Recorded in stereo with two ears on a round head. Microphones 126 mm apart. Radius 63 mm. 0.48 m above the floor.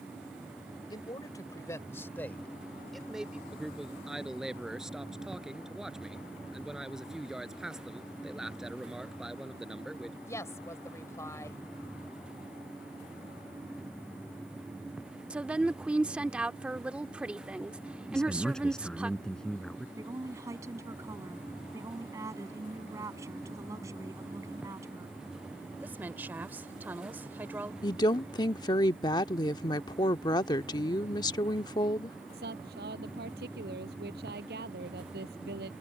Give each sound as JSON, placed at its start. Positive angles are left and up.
{"t": 0.9, "sound": "a man speaking", "side_deg": 30}
{"t": 3.5, "sound": "a man speaking", "side_deg": -5}
{"t": 10.2, "sound": "a woman speaking", "side_deg": 20}
{"t": 15.3, "sound": "a woman speaking", "side_deg": -10}
{"t": 18.1, "sound": "a man speaking", "side_deg": 5}
{"t": 20.0, "sound": "a woman speaking", "side_deg": -25}
{"t": 25.8, "sound": "a woman speaking", "side_deg": -15}
{"t": 27.8, "sound": "a woman speaking", "side_deg": 30}
{"t": 32.3, "sound": "a woman speaking", "side_deg": -85}